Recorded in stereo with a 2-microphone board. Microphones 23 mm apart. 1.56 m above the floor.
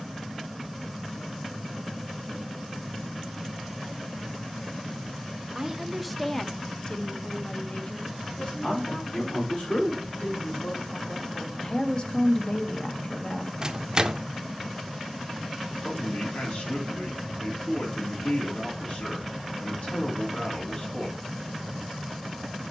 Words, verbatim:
I understand getting bullied by the neighbors. Ah, your Uncle Scrooge. Hairless combed baby after that. Suddenly and swiftly, a fort invaded Alcacer, and a terrible battle was fought.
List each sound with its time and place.
5.5 s a woman speaking: 15° right (ahead or behind), 1.0 m; by 9.4 s 85° left, 2 m
8.4 s a man speaking: 45° left (ahead or behind), 4.5 m
10.2 s a woman speaking: 85° left, 3.5 m
11.6 s a woman speaking: 40° left (ahead or behind), 1.3 m
13.6 s a microwave: 30° right (ahead or behind), 0.5 m
15.8 s a man speaking: 60° left (ahead or behind), 3 m